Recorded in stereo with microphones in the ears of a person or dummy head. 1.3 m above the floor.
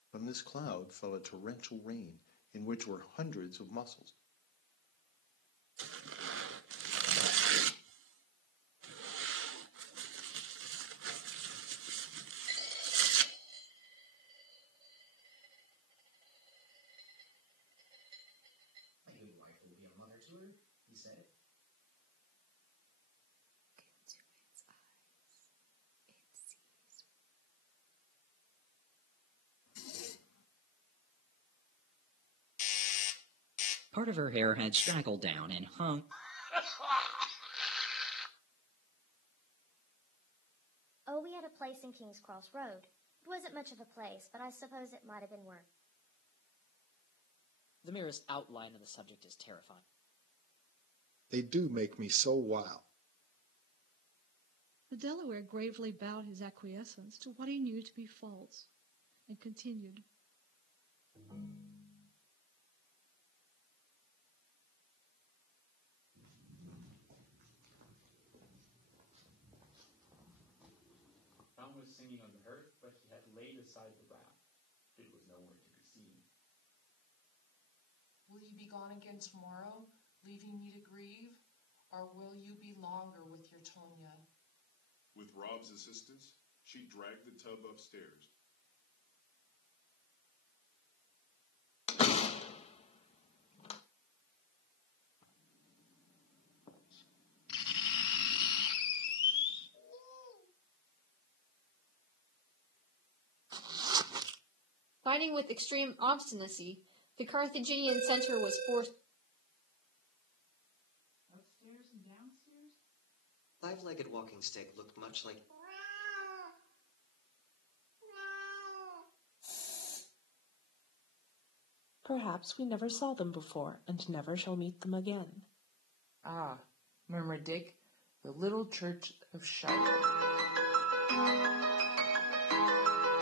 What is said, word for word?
From this cloud fell a torrential rain, in which were hundreds of mussels. My new wife will be a mother to her, he said. Into its eyes, it sees. Part of her hair had straggled down and hung. Oh, we had a place in King's Cross Road. It wasn't much of a place, but I suppose it might have been worse. The merest outline of the subject is terrifying. They do make me so wild. The Delaware gravely bowed his acquiescence to what he knew to be false, and continued. Tom was singing on the hearth, but he had laid aside the raft. It was nowhere to be seen. Will you be gone again tomorrow, leaving me to grieve, or will you be longer with your Tonya? With Rob's assistance, she dragged the tub upstairs. Fighting with extreme obstinacy, the Carthaginian center was forced upstairs and downstairs. Five-legged walking stick looked much like perhaps we never saw them before and never shall meet them again. Ah, murmured Dick, the little church of Shiloh.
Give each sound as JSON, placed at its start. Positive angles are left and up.
{"t": 0.1, "sound": "a man speaking", "side_deg": 40, "distance_m": 1.3}
{"t": 5.8, "sound": "tearing paper", "side_deg": -60, "distance_m": 0.9}
{"t": 12.5, "sound": "a dropped coin", "side_deg": -25, "distance_m": 5.5}
{"t": 19.1, "sound": "a man speaking", "side_deg": -80, "distance_m": 7.0}
{"t": 23.8, "sound": "whispering", "side_deg": -50, "distance_m": 0.7}
{"t": 29.7, "sound": "a zipper", "side_deg": 75, "distance_m": 1.9}
{"t": 32.6, "sound": "a doorbell", "side_deg": 35, "distance_m": 1.3}
{"t": 33.9, "sound": "a man speaking", "side_deg": -30, "distance_m": 0.7}
{"t": 36.1, "sound": "a cough", "side_deg": -10, "distance_m": 1.8}
{"t": 41.1, "sound": "a woman speaking", "side_deg": -15, "distance_m": 1.1}
{"t": 47.8, "sound": "a man speaking", "side_deg": 15, "distance_m": 0.8}
{"t": 51.3, "sound": "a man speaking", "side_deg": -30, "distance_m": 0.6}
{"t": 54.9, "sound": "a woman speaking", "side_deg": -40, "distance_m": 0.6}
{"t": 61.1, "sound": "a ringtone", "side_deg": -30, "distance_m": 2.5}
{"t": 66.2, "sound": "footsteps", "side_deg": -70, "distance_m": 6.0}
{"t": 71.6, "sound": "a man speaking", "side_deg": 5, "distance_m": 7.0}
{"t": 78.3, "sound": "a woman speaking", "side_deg": 75, "distance_m": 3.0}
{"t": 85.2, "sound": "a man speaking", "side_deg": 45, "distance_m": 3.0}
{"t": 91.9, "sound": "a door slam", "side_deg": 25, "distance_m": 1.2}
{"t": 95.2, "sound": "writing", "side_deg": 30, "distance_m": 4.0}
{"t": 99.7, "sound": "a bird", "side_deg": 55, "distance_m": 3.5}
{"t": 103.5, "sound": "a zipper", "side_deg": -15, "distance_m": 0.5}
{"t": 105.0, "sound": "a woman speaking", "side_deg": -30, "distance_m": 1.0}
{"t": 107.9, "sound": "a phone ringing", "side_deg": -55, "distance_m": 2.0}
{"t": 111.3, "sound": "a woman speaking", "side_deg": -35, "distance_m": 10.0}
{"t": 113.6, "sound": "a man speaking", "side_deg": 75, "distance_m": 3.0}
{"t": 115.5, "sound": "a cat meowing", "side_deg": -50, "distance_m": 1.9}
{"t": 119.4, "sound": "a hiss", "side_deg": 10, "distance_m": 6.0}
{"t": 122.0, "sound": "a woman speaking", "side_deg": 20, "distance_m": 0.9}
{"t": 126.2, "sound": "a woman speaking", "side_deg": -20, "distance_m": 1.4}
{"t": 129.7, "sound": "a piano", "side_deg": -85, "distance_m": 2.5}